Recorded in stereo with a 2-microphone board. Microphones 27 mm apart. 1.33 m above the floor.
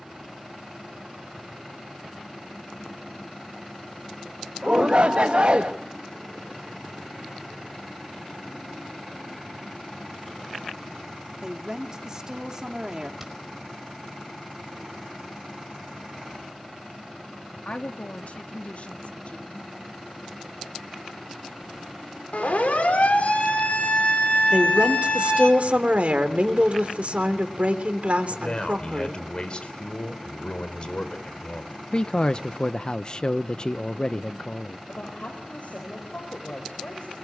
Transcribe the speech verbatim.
They rent the still summer air. I will board to conditions. They rent the still summer air, mingled with the sound of breaking glass and now crockery. He had to waste fuel and ruin his orbit again. Three cars before the house showed that she already had called. About half past seven o'clock it was.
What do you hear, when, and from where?
4.6 s a shout: 45° right (ahead or behind), 1.4 m
11.4 s a woman speaking: 25° right (ahead or behind), 2.5 m
13.2 s hammering: 5° right (ahead or behind), 5.5 m
17.6 s a woman speaking: 65° left (ahead or behind), 2.5 m
22.3 s a siren: 80° left, 6.5 m; by 25.5 s 60° left (ahead or behind), 4.5 m
24.5 s a woman speaking: 55° right (ahead or behind), 3.5 m
28.3 s a man speaking: 45° left (ahead or behind), 4.5 m
31.9 s a man speaking: 30° left (ahead or behind), 0.8 m
34.9 s a woman speaking: 65° left (ahead or behind), 5 m